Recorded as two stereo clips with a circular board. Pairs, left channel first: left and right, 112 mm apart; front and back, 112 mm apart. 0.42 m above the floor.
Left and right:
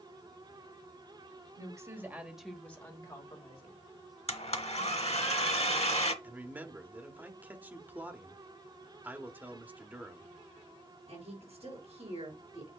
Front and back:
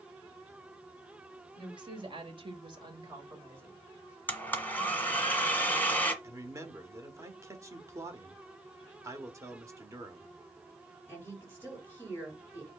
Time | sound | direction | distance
1.6 | a woman speaking | 145° right | 2.5 m
4.3 | a blender | 75° left | 1.2 m
6.2 | a man speaking | 150° right | 1.1 m
11.1 | a woman speaking | 110° right | 5.5 m